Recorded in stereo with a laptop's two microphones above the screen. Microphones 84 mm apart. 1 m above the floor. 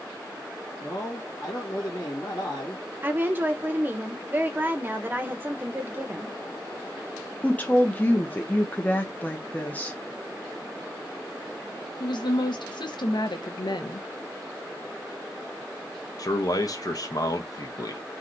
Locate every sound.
0.8 s a man speaking: 45° left (ahead or behind), 1.4 m
3.0 s a woman speaking: 25° right (ahead or behind), 0.8 m
7.4 s a woman speaking: 20° left (ahead or behind), 0.8 m
12.0 s a woman speaking: 75° left (ahead or behind), 0.7 m
16.2 s a man speaking: 50° left (ahead or behind), 0.8 m